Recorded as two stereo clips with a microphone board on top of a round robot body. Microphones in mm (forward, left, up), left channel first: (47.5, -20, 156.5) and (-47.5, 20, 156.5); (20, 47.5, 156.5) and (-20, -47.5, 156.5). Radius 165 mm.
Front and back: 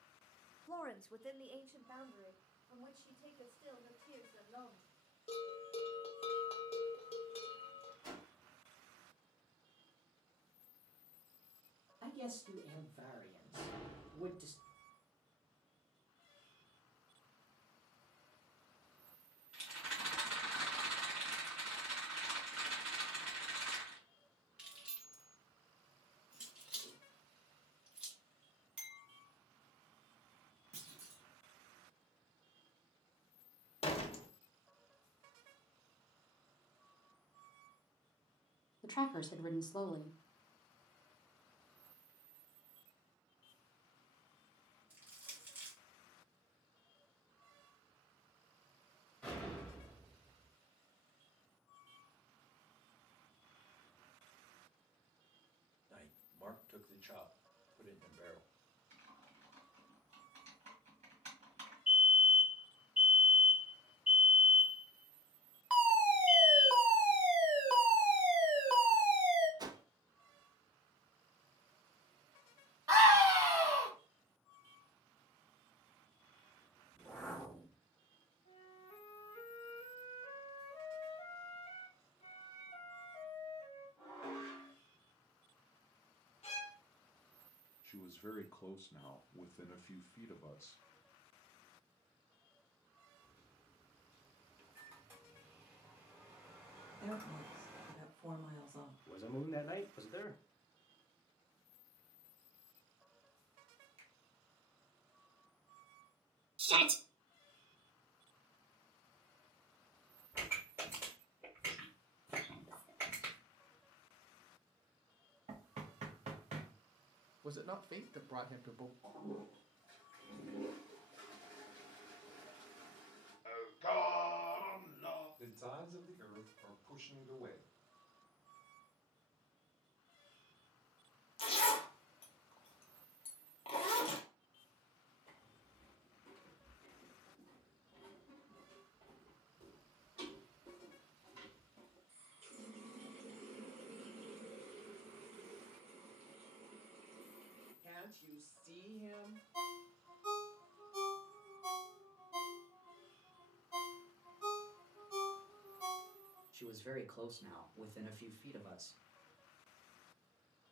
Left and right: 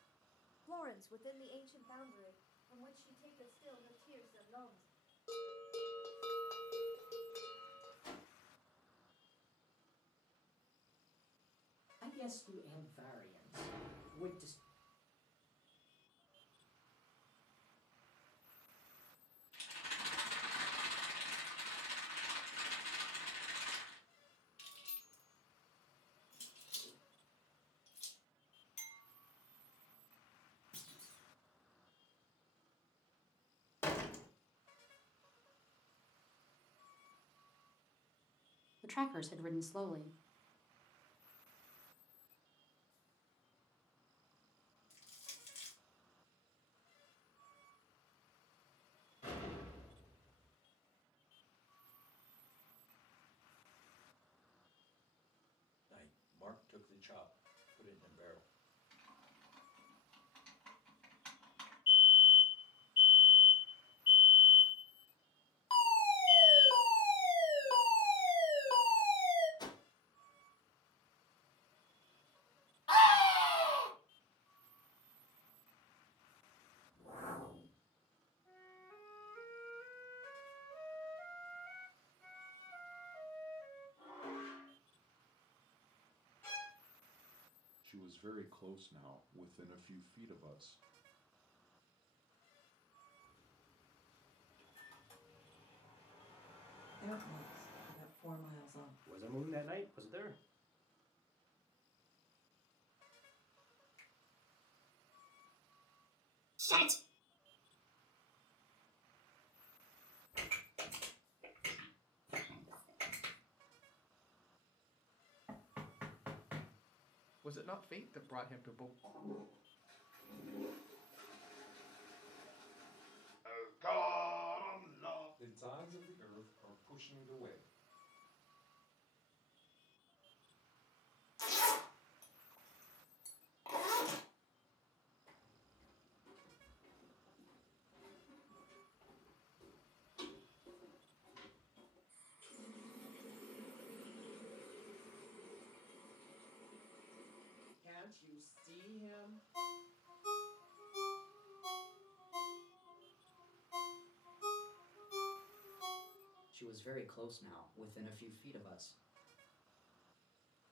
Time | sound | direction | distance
0.7 | a woman speaking | 15° left | 0.6 m
5.3 | a bell | 5° left | 0.7 m
8.0 | a whoosh | 110° left | 2 m
12.0 | a man speaking | 130° left | 1.3 m
13.5 | an explosion | 40° right | 0.6 m
19.5 | a rattle | 85° left | 2.0 m
24.6 | keys jangling | 75° left | 1.2 m
28.8 | a clink | 80° left | 2 m
30.7 | a clunk | 150° left | 0.7 m
33.8 | a door slam | straight ahead | 0.8 m
38.8 | a woman speaking | 20° right | 0.8 m
44.9 | crushing | 85° left | 1.1 m
49.2 | an explosion | 65° left | 1.5 m
55.9 | a man speaking | 85° left | 1.5 m
58.9 | typing on a keyboard | 145° left | 1.6 m
61.9 | a fire alarm | 85° left | 2.5 m
65.7 | a fire alarm | 80° left | 1.8 m
69.6 | a whoosh | 110° left | 0.6 m
72.9 | a scream | 100° left | 2 m
76.9 | a whoosh | 70° left | 1.2 m
78.5 | a flute | 20° right | 1.0 m
84.0 | dishes clattering | 95° left | 2.5 m
86.4 | a violin | 5° right | 0.9 m
87.8 | a man speaking | 85° right | 0.5 m
93.2 | a microwave | 85° left | 1.9 m
96.9 | a woman speaking | 110° left | 1.6 m
99.1 | a man speaking | 60° right | 0.7 m
104.0 | a finger snap | 130° left | 1.4 m
106.6 | a shout | 175° right | 0.7 m
110.3 | a pop | 135° right | 1.0 m
115.5 | knocking | 175° left | 0.6 m
117.4 | a man speaking | 140° left | 0.7 m
119.0 | a toilet flushing | 120° left | 1.9 m
123.5 | singing | 5° right | 0.6 m
125.4 | a man speaking | 90° left | 2 m
131.4 | a zipper | 10° left | 0.6 m
135.3 | footsteps | 5° right | 1.1 m
142.1 | a running tap | 145° left | 0.8 m
147.8 | a woman speaking | 90° left | 1.8 m
149.5 | a ringtone | 90° left | 2.5 m
156.5 | a man speaking | 105° left | 1.4 m